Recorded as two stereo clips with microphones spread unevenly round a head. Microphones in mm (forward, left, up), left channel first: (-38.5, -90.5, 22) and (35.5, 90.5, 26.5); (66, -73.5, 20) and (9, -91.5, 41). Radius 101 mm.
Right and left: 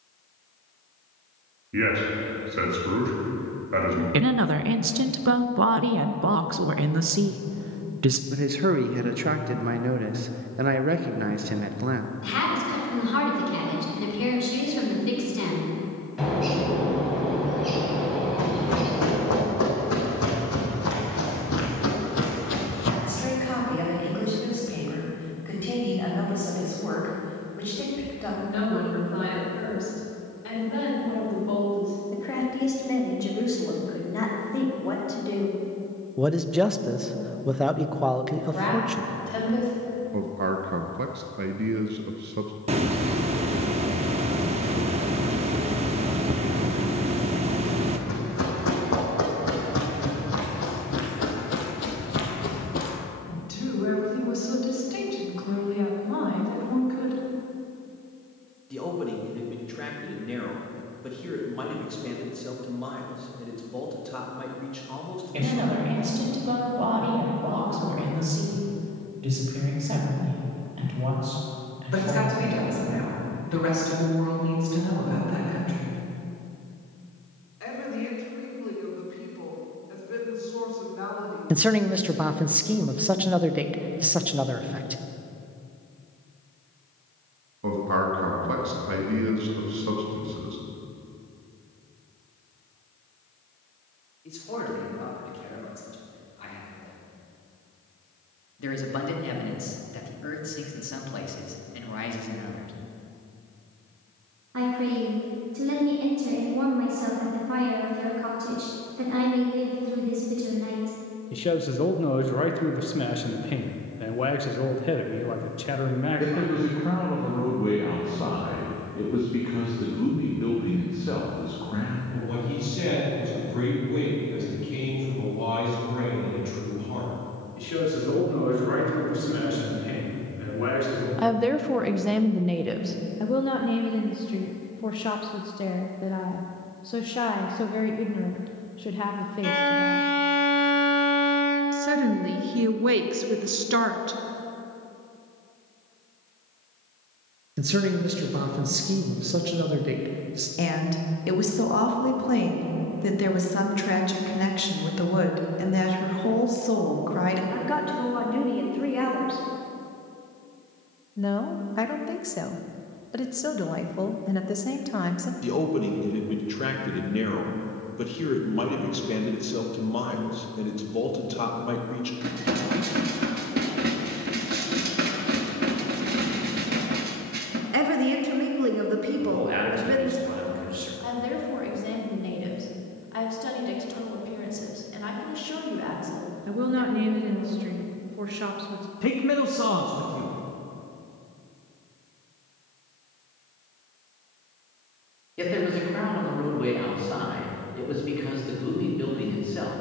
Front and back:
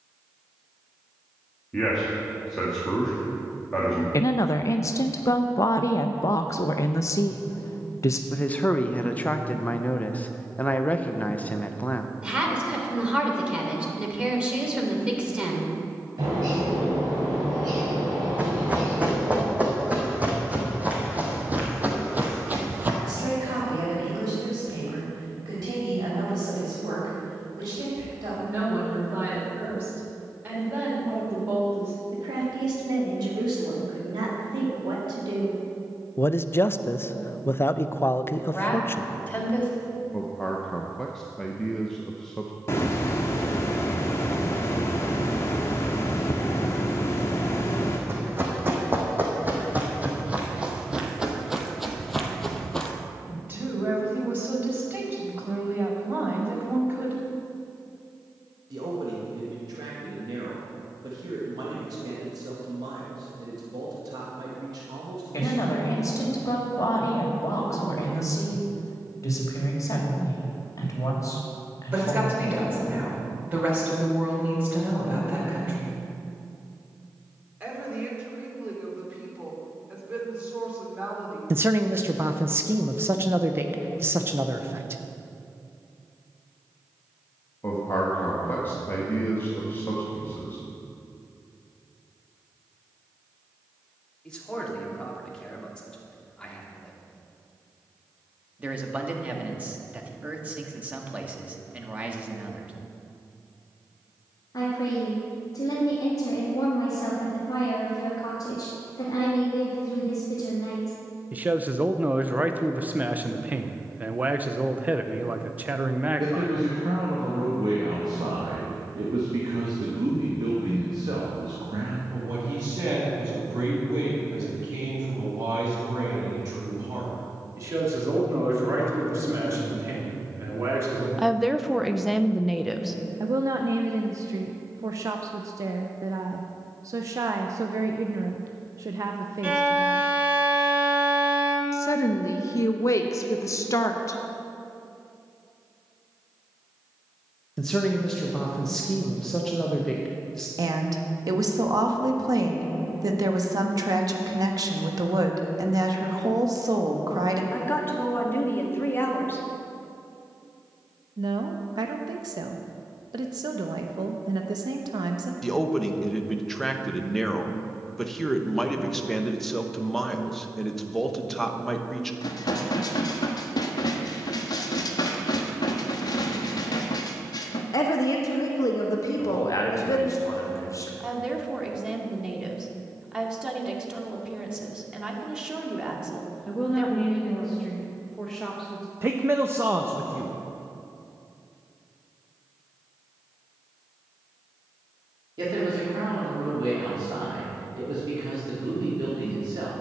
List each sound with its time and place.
1.7 s a man speaking: 105° left, 1.7 m
4.1 s a woman speaking: 50° left, 0.5 m
8.3 s a man speaking: 50° left, 0.6 m
12.2 s a woman speaking: 95° right, 3 m
16.2 s a bird: 155° left, 2.5 m
18.4 s running footsteps: 105° right, 4 m; by 22.9 s 130° right, 1.8 m
23.0 s a woman speaking: 165° left, 4 m
28.4 s a woman speaking: 105° right, 4 m
32.1 s a woman speaking: 175° left, 2 m
36.2 s a man speaking: 20° right, 0.6 m
38.5 s a woman speaking: 45° right, 4.5 m
40.1 s a man speaking: 90° left, 0.5 m
42.7 s a hiss: 80° left, 0.6 m
48.1 s running footsteps: 130° right, 3 m; by 52.9 s 70° right, 1.8 m
53.3 s a woman speaking: 110° right, 5 m
58.7 s a man speaking: 165° left, 1.6 m
65.3 s a woman speaking: 10° left, 2.5 m
71.9 s a woman speaking: 115° right, 4 m
77.6 s a woman speaking: 100° right, 3.5 m
81.5 s a man speaking: 145° left, 0.6 m
87.6 s a man speaking: 70° left, 1.8 m
94.2 s a man speaking: 55° right, 3.5 m
98.6 s a man speaking: 95° right, 1.9 m
104.5 s a woman speaking: 50° left, 1.7 m
111.3 s a man speaking: 85° right, 0.7 m
116.2 s a man speaking: straight behind, 1.3 m
122.1 s a man speaking: 150° right, 3.5 m
127.6 s a man speaking: 125° right, 3 m
131.2 s a woman speaking: 25° right, 0.6 m
133.2 s a woman speaking: 155° right, 0.7 m
139.4 s a violin: 115° right, 1.4 m
141.7 s a woman speaking: 40° left, 0.7 m
147.6 s a man speaking: 90° left, 0.8 m
150.6 s a woman speaking: 145° right, 1.4 m
157.5 s a woman speaking: 30° right, 2 m
161.2 s a woman speaking: 175° left, 0.8 m
165.4 s a man speaking: 60° right, 1.1 m
172.2 s dishes clattering: 25° left, 0.9 m
177.7 s a woman speaking: 35° left, 0.8 m
179.2 s a man speaking: 25° left, 1.8 m
181.0 s a woman speaking: 85° right, 2.5 m
186.5 s a woman speaking: 100° left, 1.2 m
189.0 s a man speaking: 105° right, 0.7 m
195.4 s a man speaking: 165° left, 3.5 m